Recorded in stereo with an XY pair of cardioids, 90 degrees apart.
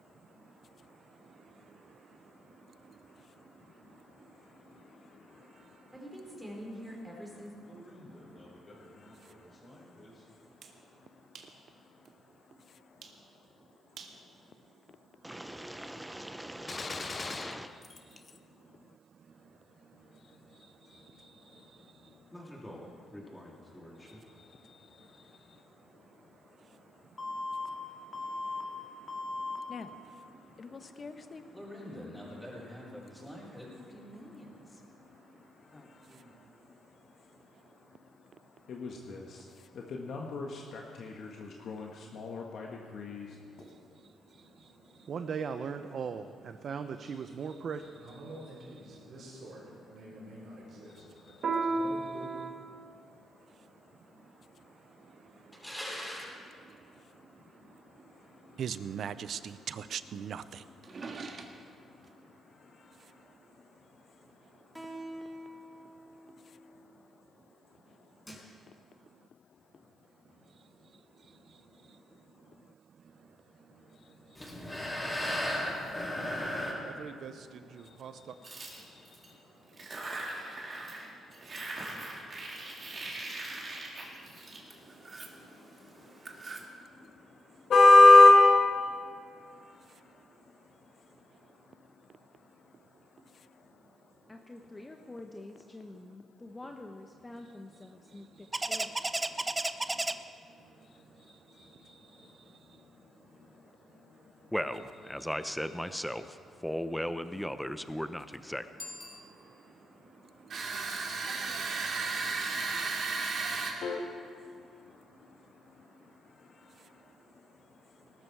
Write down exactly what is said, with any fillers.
Have you been standing here ever since? Not at all, replied his lordship. Now, it will scarcely... Lorinda, now the better half of his life, had fifty millions. It was this, that the number of spectators was growing smaller by degrees. One day I learned all and found that she was more precious. Nominal entities of this sort may or may not exist. His Majesty touched nothing. Every vestige of hostile. After three or four days' journeying, the wanderers found themselves in a thick forest. Well, as I said myself, Falwell and the others who were not exact.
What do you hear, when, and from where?
5.9 s a woman speaking: 5° right, 5 m
7.6 s a man speaking: 35° left, 5 m
10.6 s a finger snap: 65° right, 1.7 m
15.2 s boiling: 10° right, 0.7 m
16.7 s a gunshot: 35° left, 0.8 m
22.3 s a man speaking: 5° left, 4 m
27.2 s an alarm: 30° left, 3 m
29.7 s a woman speaking: 35° left, 1.1 m
31.5 s a man speaking: straight ahead, 7.5 m
33.8 s a woman speaking: 25° left, 3 m
38.7 s a man speaking: 65° left, 1.4 m
43.6 s writing: 65° left, 3 m
45.1 s a man speaking: 55° right, 0.7 m
47.9 s a man speaking: 60° right, 5 m
51.4 s a piano: 55° right, 2 m
55.5 s crushing: straight ahead, 7.5 m
58.6 s a man speaking: 65° right, 0.6 m
60.8 s a drawer: 50° right, 1.5 m
64.8 s a guitar: straight ahead, 3 m
68.2 s a thud: 10° left, 5 m
74.3 s breathing: 15° left, 6 m
76.8 s a man speaking: 65° right, 0.9 m
78.4 s a crack: 40° right, 3.5 m
84.7 s cutlery clinking: 35° right, 2 m
87.7 s a car horn: 60° left, 3 m
94.3 s a woman speaking: 20° left, 1.0 m
98.5 s a bird: 15° right, 0.6 m
104.5 s a man speaking: straight ahead, 0.8 m
108.8 s a bicycle bell: 30° left, 6 m
110.5 s crushing: 60° right, 2.5 m
113.8 s a piano: 65° left, 1.9 m